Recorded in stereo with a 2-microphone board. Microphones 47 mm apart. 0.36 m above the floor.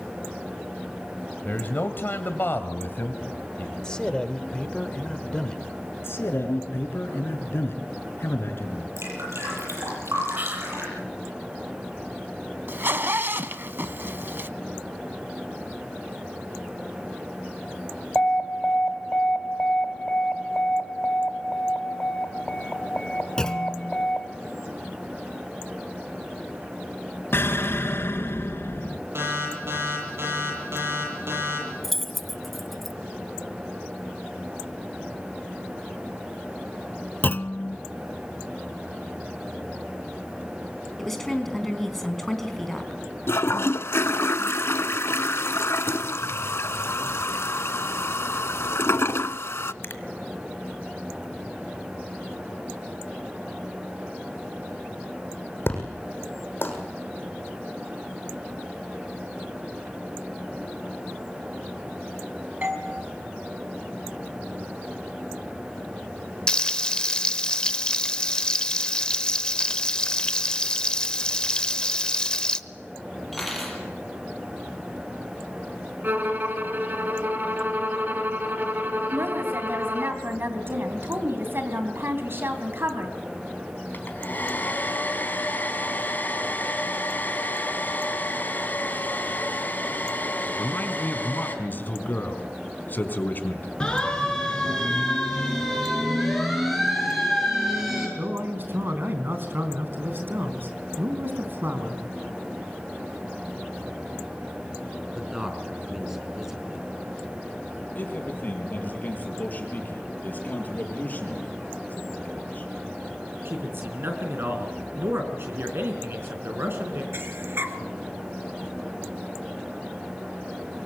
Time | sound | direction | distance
1.4 | a man speaking | 40° left (ahead or behind) | 2 m
3.8 | a man speaking | 20° left (ahead or behind) | 1.3 m
6.0 | a man speaking | 60° left (ahead or behind) | 5 m
9.0 | dripping | 80° right | 10 m
10.3 | whispering | 45° right (ahead or behind) | 2.0 m
12.7 | a zipper | 55° right (ahead or behind) | 0.8 m
18.1 | an alarm | 25° left (ahead or behind) | 1.2 m
23.4 | a clunk | 15° left (ahead or behind) | 1.6 m
27.3 | an explosion | 65° left (ahead or behind) | 2 m
29.1 | an alarm | 70° right (ahead or behind) | 10 m
31.8 | keys jangling | 5° left (ahead or behind) | 0.5 m
37.2 | a clunk | 50° left (ahead or behind) | 0.6 m
41.0 | a woman speaking | 5° left (ahead or behind) | 4 m
43.3 | a toilet flushing | 80° left | 0.6 m
49.8 | a finger snap | 60° left (ahead or behind) | 1.5 m
55.7 | an explosion | 55° left (ahead or behind) | 6 m
62.6 | a doorbell | 40° right (ahead or behind) | 5 m
66.5 | frying | 20° left (ahead or behind) | 0.9 m
73.3 | cutlery clinking | centre (ahead or behind) | 7 m
76.0 | a violin | 45° right (ahead or behind) | 3 m
79.1 | a woman speaking | 60° right (ahead or behind) | 3 m
83.9 | a hair dryer | 40° left (ahead or behind) | 4 m
90.5 | a man speaking | 45° left (ahead or behind) | 4 m
93.8 | a siren | 15° left (ahead or behind) | 6.5 m
98.2 | a man speaking | 55° right (ahead or behind) | 4 m
105.2 | a man speaking | 15° right (ahead or behind) | 4 m
108.0 | a man speaking | 40° left (ahead or behind) | 7 m
113.5 | a man speaking | 60° right (ahead or behind) | 3.5 m
117.1 | breathing | 60° right (ahead or behind) | 1.8 m